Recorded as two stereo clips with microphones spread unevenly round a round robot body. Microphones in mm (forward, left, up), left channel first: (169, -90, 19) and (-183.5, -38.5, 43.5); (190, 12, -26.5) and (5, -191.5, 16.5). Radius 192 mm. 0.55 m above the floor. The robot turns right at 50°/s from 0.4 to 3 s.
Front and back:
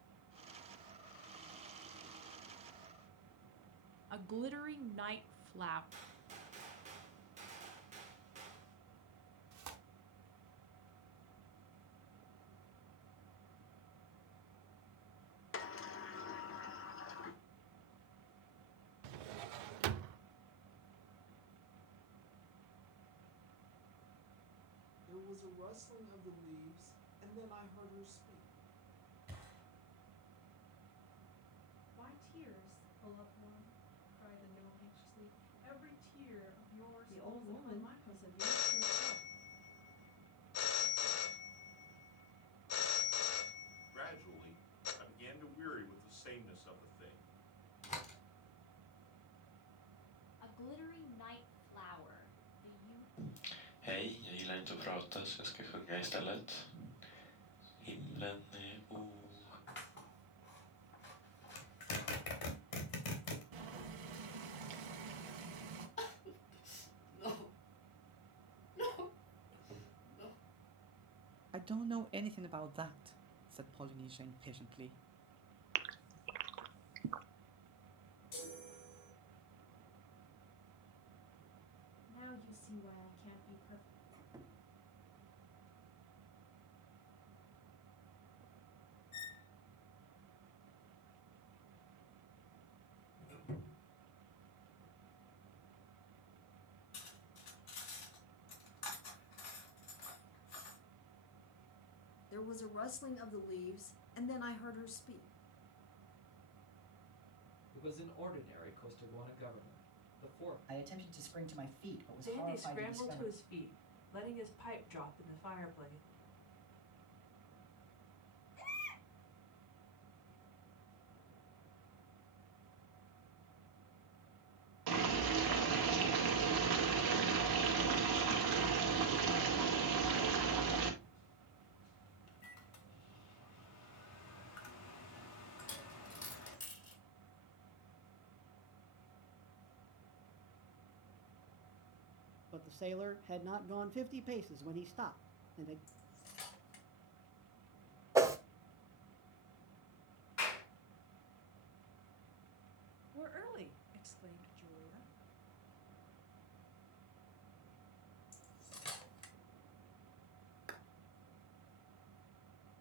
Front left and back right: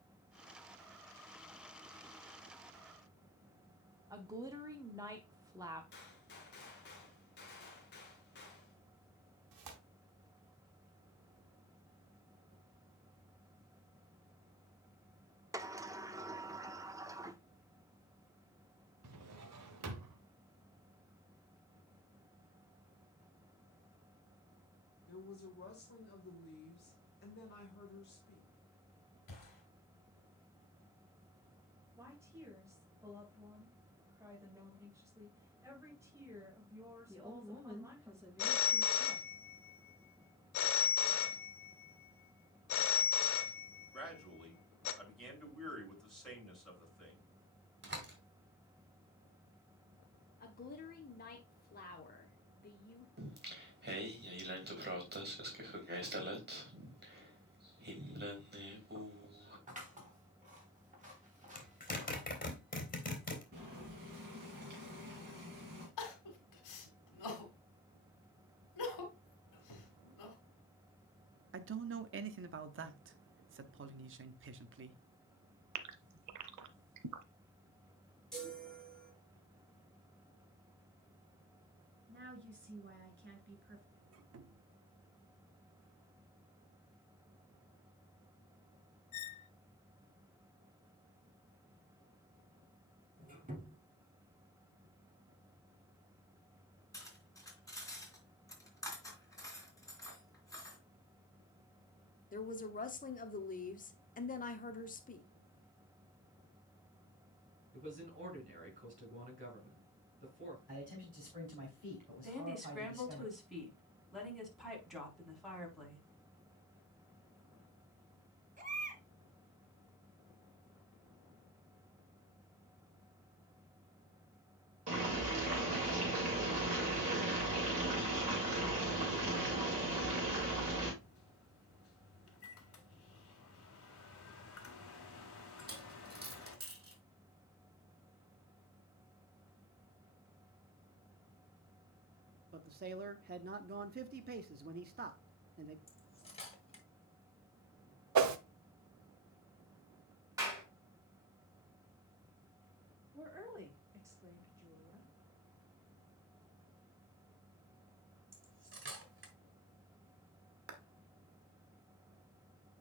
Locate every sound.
4.1 s a woman speaking: 145° left, 0.6 m
5.9 s a gunshot: 100° left, 1.3 m
9.5 s tearing paper: 145° right, 1.6 m
15.5 s a sliding door: 50° right, 0.8 m
19.0 s a drawer: 175° right, 0.5 m
25.1 s a woman speaking: 100° left, 1.9 m
29.3 s a gunshot: 90° left, 3 m
31.9 s a woman speaking: 50° right, 4 m
37.1 s a woman speaking: 50° right, 5.5 m
38.4 s a phone ringing: 40° left, 0.8 m
43.9 s a man speaking: 40° right, 6 m
47.8 s a door slam: 80° right, 3 m
50.4 s a woman speaking: 10° left, 1.3 m
53.2 s singing: 75° right, 3.5 m
59.7 s scissors: 65° right, 4 m
61.5 s a zipper: 5° right, 2.5 m
63.5 s boiling: 160° left, 1.7 m
66.0 s crying: 65° left, 1.9 m
69.5 s a squeak: 95° left, 0.8 m
71.5 s a man speaking: 115° right, 0.8 m
75.8 s a gasp: 150° right, 0.6 m
78.3 s a chime: 40° right, 4 m
82.1 s a woman speaking: 80° right, 4 m
84.0 s a squeak: 110° right, 0.9 m
89.1 s a squeak: 40° left, 0.5 m
93.2 s a squeak: 70° right, 5 m
96.9 s cutlery clinking: 30° right, 3 m
102.3 s a woman speaking: 20° left, 1.2 m
107.7 s a man speaking: 70° right, 4.5 m
110.7 s a man speaking: 155° left, 2.5 m
112.2 s a woman speaking: 40° right, 4.5 m
118.6 s a baby crying: 70° right, 6.5 m
124.9 s boiling: 155° left, 2 m
131.0 s a microwave: 30° left, 1.8 m
135.6 s a dropped coin: 80° right, 3 m
142.5 s a man speaking: 140° right, 0.7 m
145.9 s cutlery clinking: 20° right, 2.5 m
148.2 s a whoosh: 105° right, 0.8 m
150.4 s a clap: 55° right, 4.5 m
153.1 s a woman speaking: 140° left, 0.9 m
158.3 s cutlery clinking: 85° right, 3 m
160.7 s a clap: 125° right, 1.7 m